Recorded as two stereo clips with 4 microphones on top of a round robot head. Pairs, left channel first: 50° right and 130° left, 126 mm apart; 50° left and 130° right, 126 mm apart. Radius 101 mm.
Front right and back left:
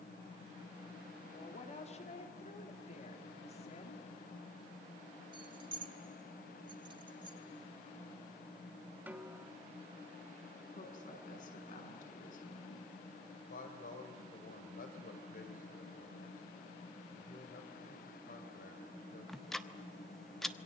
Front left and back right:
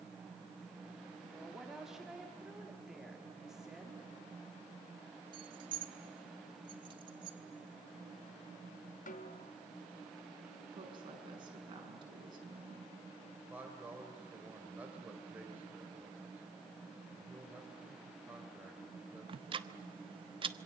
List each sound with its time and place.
1.3 s a woman speaking: 45° right, 1.9 m
5.3 s keys jangling: straight behind, 3 m
9.1 s a snare drum: 50° left, 1.6 m
10.8 s a woman speaking: 75° right, 7 m
13.5 s a man speaking: 50° right, 2.5 m
19.3 s ticking: 135° right, 1.2 m